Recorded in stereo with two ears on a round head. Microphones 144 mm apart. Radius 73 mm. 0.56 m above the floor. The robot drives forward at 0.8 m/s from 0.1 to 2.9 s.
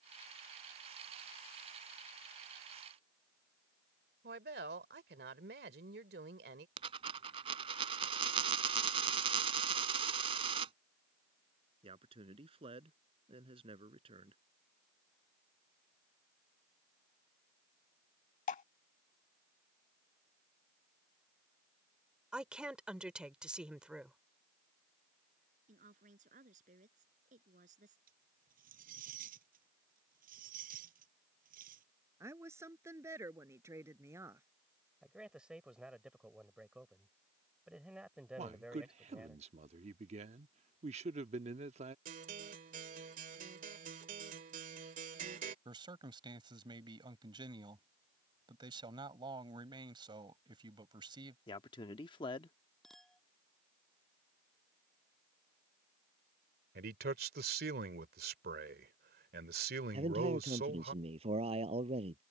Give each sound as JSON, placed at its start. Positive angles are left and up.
{"t": 4.2, "sound": "a woman speaking", "side_deg": -65}
{"t": 6.8, "sound": "a dropped coin", "side_deg": -35}
{"t": 11.8, "sound": "a man speaking", "side_deg": -35}
{"t": 18.5, "sound": "dripping", "side_deg": 50}
{"t": 22.3, "sound": "a woman speaking", "side_deg": -5}
{"t": 25.7, "sound": "a woman speaking", "side_deg": -45}
{"t": 28.1, "sound": "cutlery clinking", "side_deg": -60}
{"t": 32.2, "sound": "a woman speaking", "side_deg": -20}
{"t": 35.0, "sound": "a man speaking", "side_deg": -5}
{"t": 38.4, "sound": "a man speaking", "side_deg": -40}
{"t": 42.0, "sound": "a guitar", "side_deg": -55}
{"t": 45.6, "sound": "a man speaking", "side_deg": -30}
{"t": 51.5, "sound": "a man speaking", "side_deg": 30}
{"t": 52.8, "sound": "a clink", "side_deg": 0}
{"t": 56.8, "sound": "a man speaking", "side_deg": -65}
{"t": 59.9, "sound": "a man speaking", "side_deg": -40}